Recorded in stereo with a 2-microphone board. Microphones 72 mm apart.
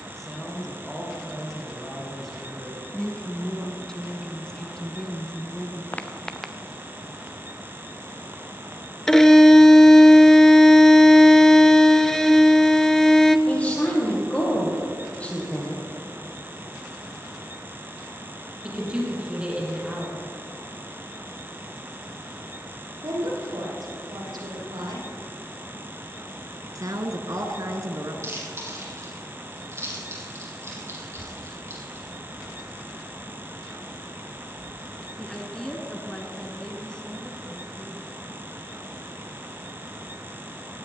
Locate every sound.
0.1 s a woman speaking: 5° left (ahead or behind), 4 m
2.9 s a woman speaking: 10° left (ahead or behind), 1.4 m
5.9 s footsteps: 25° left (ahead or behind), 1.1 m; by 8.8 s 35° right (ahead or behind), 3 m
9.1 s a violin: 5° left (ahead or behind), 0.6 m
13.5 s a woman speaking: 20° left (ahead or behind), 5 m
18.6 s a woman speaking: 15° right (ahead or behind), 5 m
23.0 s a woman speaking: 80° right, 5.5 m
26.8 s a woman speaking: 55° right (ahead or behind), 1.8 m
28.2 s chewing: 40° right (ahead or behind), 5 m
31.0 s a child speaking: 15° left (ahead or behind), 1.4 m
35.2 s a woman speaking: 10° left (ahead or behind), 1.7 m